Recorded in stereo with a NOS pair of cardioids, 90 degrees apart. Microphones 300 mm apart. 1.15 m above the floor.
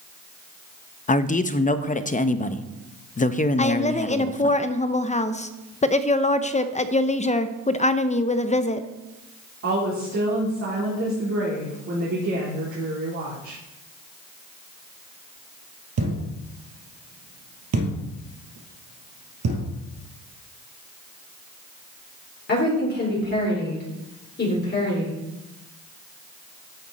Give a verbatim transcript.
Our deeds were no credit to anybody, though here and there I am living in a poor and humble house, but if your lordship at your leisure would honor me with a visit. All was still and silent as the grave when they began their dreary watch. Everything can be parodied, even parody.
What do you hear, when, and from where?
1.1 s a man speaking: 25° left, 0.9 m
3.6 s a woman speaking: 25° left, 0.7 m
9.6 s a woman speaking: 55° right, 3.5 m
16.0 s a thud: 60° right, 4 m
22.5 s a woman speaking: 35° left, 4 m